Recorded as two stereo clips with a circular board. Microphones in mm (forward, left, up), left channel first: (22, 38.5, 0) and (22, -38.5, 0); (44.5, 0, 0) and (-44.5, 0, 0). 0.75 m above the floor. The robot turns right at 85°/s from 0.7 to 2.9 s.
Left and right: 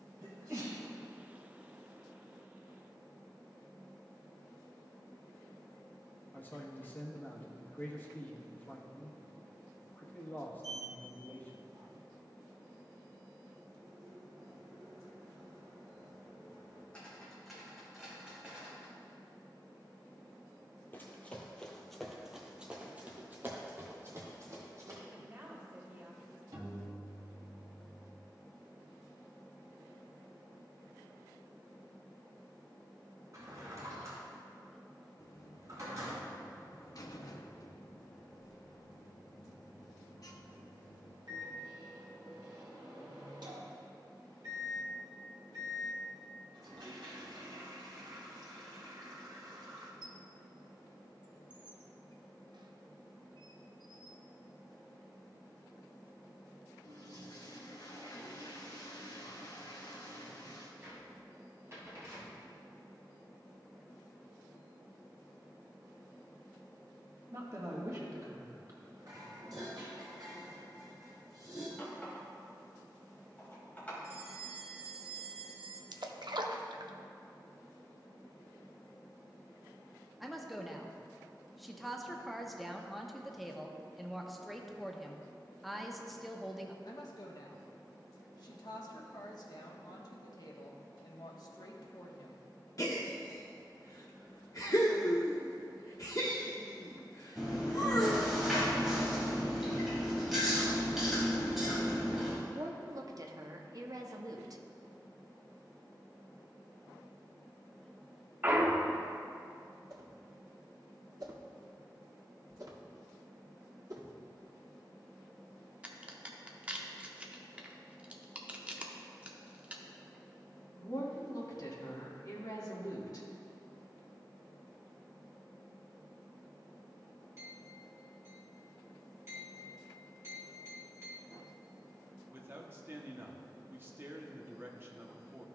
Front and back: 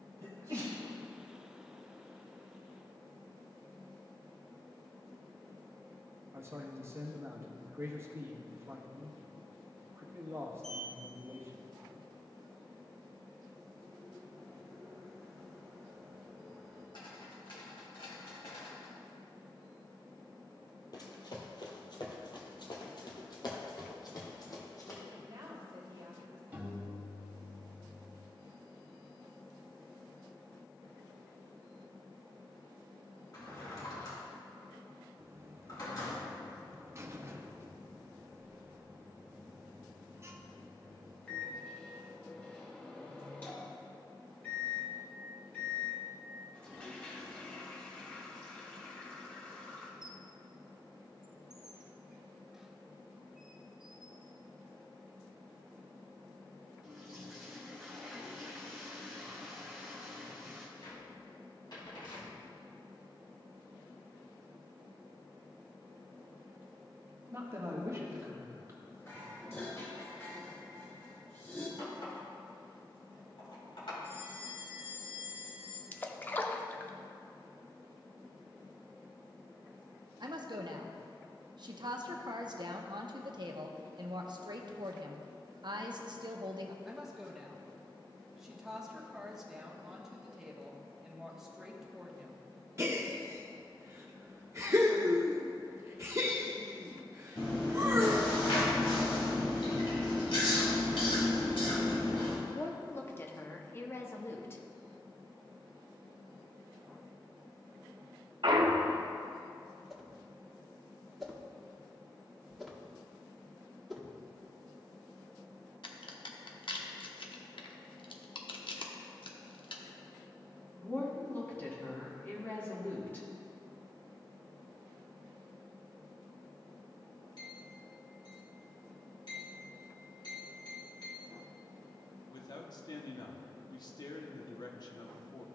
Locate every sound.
0.2 s a sneeze: 150° right, 3 m; by 0.8 s 140° right, 3 m
6.3 s a man speaking: 140° left, 1.1 m
10.6 s a sliding door: 80° right, 1.9 m
16.9 s footsteps: 15° left, 1.9 m; by 18.9 s 20° right, 3 m
20.9 s running footsteps: 30° left, 1.3 m; by 25.0 s 45° right, 2 m
25.1 s a woman speaking: 155° right, 1.7 m
26.5 s a piano: 110° right, 1.9 m
33.3 s a drawer: 45° right, 3 m
35.2 s a buzzer: 125° left, 0.6 m
41.3 s a microwave: 70° right, 2 m
46.5 s a toilet flushing: 75° right, 1.6 m
50.0 s a squeak: 95° right, 0.6 m
56.8 s a toilet flushing: 95° left, 2.5 m
60.8 s a cupboard door: 35° right, 3 m
67.3 s a woman speaking: 130° right, 1.5 m
69.1 s dishes clattering: 60° right, 2.5 m
71.8 s a running tap: 20° left, 2.5 m
74.0 s a bell: 115° left, 1.2 m
75.9 s a splash: 70° right, 0.5 m
80.2 s a woman speaking: straight behind, 0.8 m
86.8 s a woman speaking: 95° left, 1.2 m
92.8 s a gasp: 125° left, 1.3 m
97.4 s chewing: 5° right, 2.5 m
102.5 s a woman speaking: 60° right, 0.8 m
108.4 s a clunk: 150° right, 0.7 m
109.9 s a whoosh: 90° right, 1.9 m
115.8 s a crack: 15° right, 0.8 m
120.8 s a woman speaking: 65° left, 1.9 m
127.4 s a clink: 30° right, 2.5 m
132.3 s a man speaking: 30° right, 0.9 m